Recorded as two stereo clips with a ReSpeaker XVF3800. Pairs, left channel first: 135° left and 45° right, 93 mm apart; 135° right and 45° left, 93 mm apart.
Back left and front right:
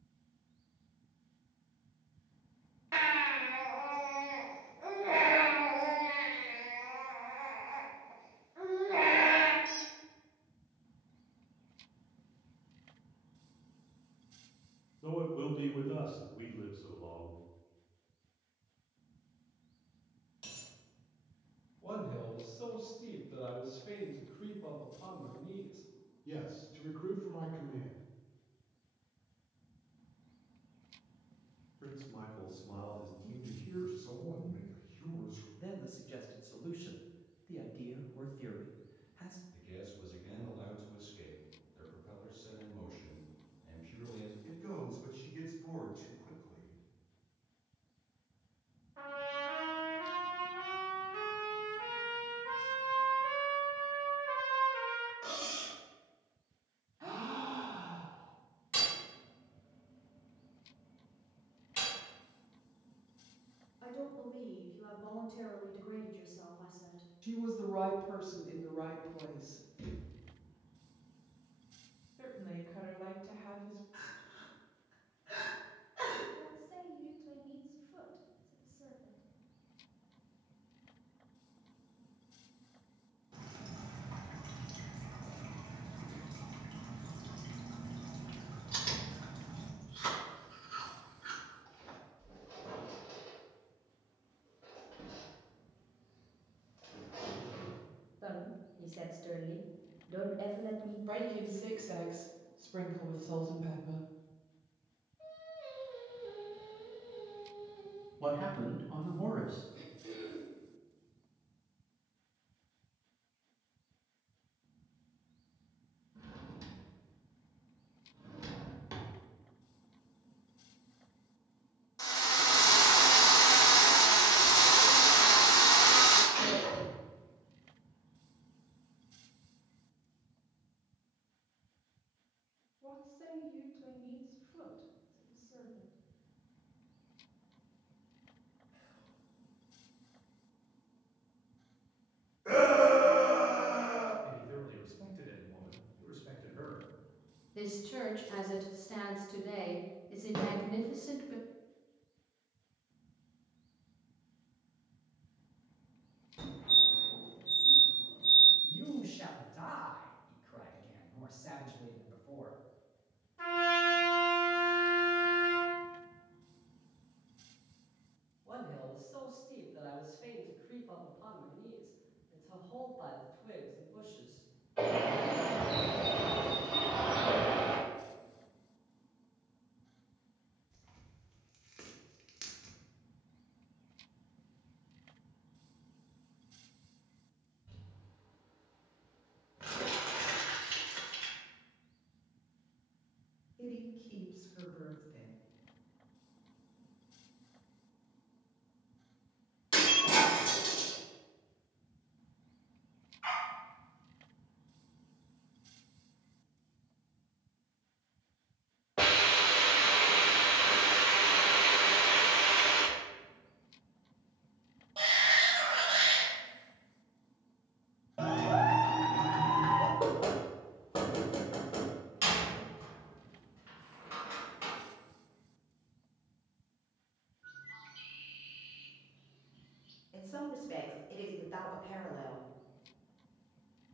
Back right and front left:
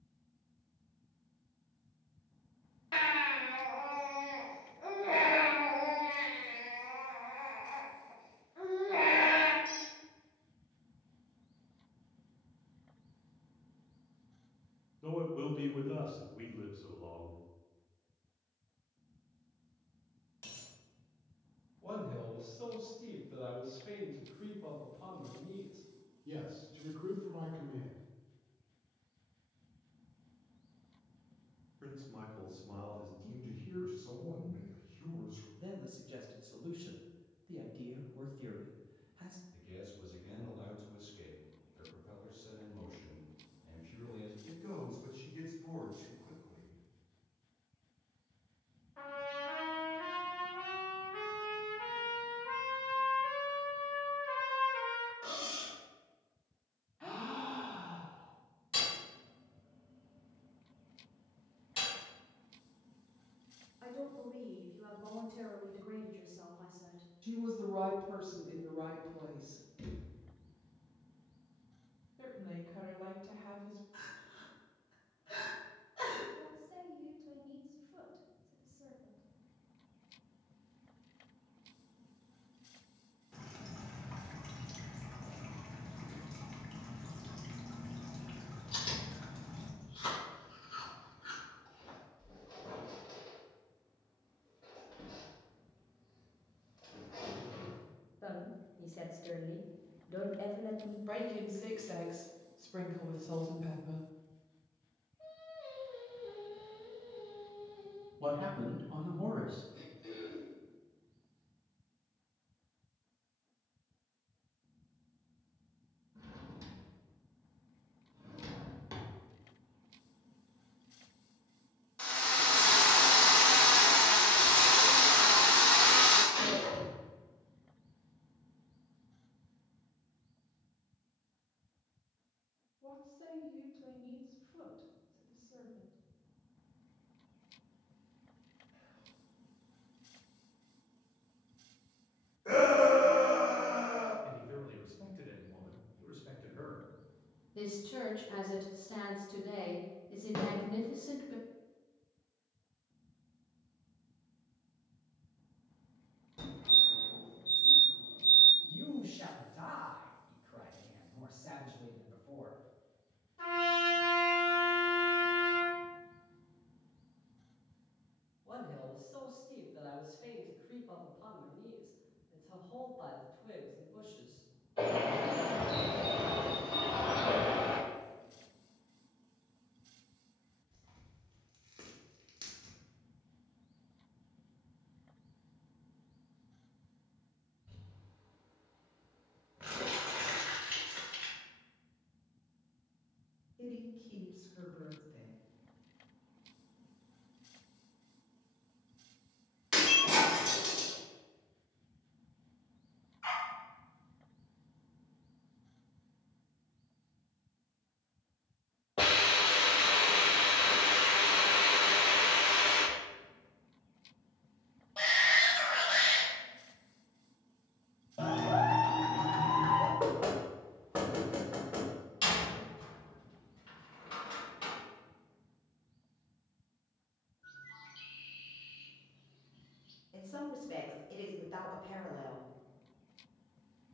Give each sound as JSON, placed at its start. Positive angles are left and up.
{"t": 2.9, "sound": "a baby crying", "azimuth_deg": -100, "distance_m": 1.0}
{"t": 9.7, "sound": "a squeak", "azimuth_deg": 150, "distance_m": 0.9}
{"t": 15.0, "sound": "a man speaking", "azimuth_deg": 150, "distance_m": 0.7}
{"t": 20.4, "sound": "a dropped coin", "azimuth_deg": 165, "distance_m": 1.2}
{"t": 21.8, "sound": "a man speaking", "azimuth_deg": 145, "distance_m": 1.4}
{"t": 26.2, "sound": "a man speaking", "azimuth_deg": 55, "distance_m": 0.6}
{"t": 31.8, "sound": "a man speaking", "azimuth_deg": 125, "distance_m": 0.7}
{"t": 33.2, "sound": "a man speaking", "azimuth_deg": -90, "distance_m": 1.4}
{"t": 35.6, "sound": "a man speaking", "azimuth_deg": 70, "distance_m": 0.7}
{"t": 39.5, "sound": "a man speaking", "azimuth_deg": -145, "distance_m": 1.7}
{"t": 44.4, "sound": "a man speaking", "azimuth_deg": -155, "distance_m": 1.4}
{"t": 49.0, "sound": "a trumpet", "azimuth_deg": -70, "distance_m": 0.8}
{"t": 55.2, "sound": "cutlery clinking", "azimuth_deg": -140, "distance_m": 1.5}
{"t": 57.0, "sound": "a gasp", "azimuth_deg": -60, "distance_m": 0.5}
{"t": 58.7, "sound": "hammering", "azimuth_deg": -150, "distance_m": 1.7}
{"t": 63.8, "sound": "a woman speaking", "azimuth_deg": 115, "distance_m": 0.6}
{"t": 67.2, "sound": "a woman speaking", "azimuth_deg": 35, "distance_m": 0.8}
{"t": 69.8, "sound": "a thud", "azimuth_deg": 150, "distance_m": 0.8}
{"t": 72.2, "sound": "a woman speaking", "azimuth_deg": -125, "distance_m": 1.1}
{"t": 73.9, "sound": "crying", "azimuth_deg": -120, "distance_m": 1.3}
{"t": 76.3, "sound": "a woman speaking", "azimuth_deg": 10, "distance_m": 0.7}
{"t": 83.3, "sound": "dripping", "azimuth_deg": -55, "distance_m": 0.5}
{"t": 88.7, "sound": "chewing", "azimuth_deg": -155, "distance_m": 1.0}
{"t": 92.2, "sound": "a squeak", "azimuth_deg": -105, "distance_m": 1.5}
{"t": 98.2, "sound": "a woman speaking", "azimuth_deg": -80, "distance_m": 0.6}
{"t": 101.1, "sound": "a woman speaking", "azimuth_deg": -50, "distance_m": 0.6}
{"t": 105.2, "sound": "singing", "azimuth_deg": -130, "distance_m": 1.5}
{"t": 108.2, "sound": "a man speaking", "azimuth_deg": 35, "distance_m": 0.9}
{"t": 109.7, "sound": "throat clearing", "azimuth_deg": -85, "distance_m": 1.3}
{"t": 116.2, "sound": "a drawer", "azimuth_deg": 0, "distance_m": 0.5}
{"t": 122.0, "sound": "a drill", "azimuth_deg": 155, "distance_m": 0.6}
{"t": 126.3, "sound": "a gunshot", "azimuth_deg": -95, "distance_m": 1.2}
{"t": 132.8, "sound": "a woman speaking", "azimuth_deg": -110, "distance_m": 1.1}
{"t": 138.7, "sound": "whispering", "azimuth_deg": -155, "distance_m": 1.5}
{"t": 142.4, "sound": "a shout", "azimuth_deg": -125, "distance_m": 1.4}
{"t": 144.2, "sound": "a man speaking", "azimuth_deg": -80, "distance_m": 0.9}
{"t": 147.6, "sound": "a woman speaking", "azimuth_deg": -140, "distance_m": 0.9}
{"t": 150.3, "sound": "a snare drum", "azimuth_deg": -80, "distance_m": 0.6}
{"t": 156.4, "sound": "a fire alarm", "azimuth_deg": -120, "distance_m": 1.6}
{"t": 158.6, "sound": "a man speaking", "azimuth_deg": -140, "distance_m": 1.2}
{"t": 163.4, "sound": "a trumpet", "azimuth_deg": -160, "distance_m": 1.4}
{"t": 168.4, "sound": "a man speaking", "azimuth_deg": -105, "distance_m": 1.4}
{"t": 174.8, "sound": "a bird", "azimuth_deg": -145, "distance_m": 1.7}
{"t": 180.7, "sound": "tearing paper", "azimuth_deg": 35, "distance_m": 0.6}
{"t": 187.7, "sound": "crumpling", "azimuth_deg": -5, "distance_m": 0.9}
{"t": 193.6, "sound": "a woman speaking", "azimuth_deg": -150, "distance_m": 1.5}
{"t": 199.7, "sound": "breaking glass", "azimuth_deg": 130, "distance_m": 1.3}
{"t": 203.2, "sound": "a dog barking", "azimuth_deg": -165, "distance_m": 0.9}
{"t": 209.0, "sound": "a hiss", "azimuth_deg": -145, "distance_m": 0.8}
{"t": 215.0, "sound": "a shout", "azimuth_deg": -55, "distance_m": 0.6}
{"t": 218.2, "sound": "a clap", "azimuth_deg": -125, "distance_m": 0.7}
{"t": 220.0, "sound": "knocking", "azimuth_deg": 115, "distance_m": 0.7}
{"t": 222.2, "sound": "a door slam", "azimuth_deg": -110, "distance_m": 1.3}
{"t": 227.4, "sound": "a bird", "azimuth_deg": -120, "distance_m": 0.8}
{"t": 230.1, "sound": "a woman speaking", "azimuth_deg": -165, "distance_m": 1.0}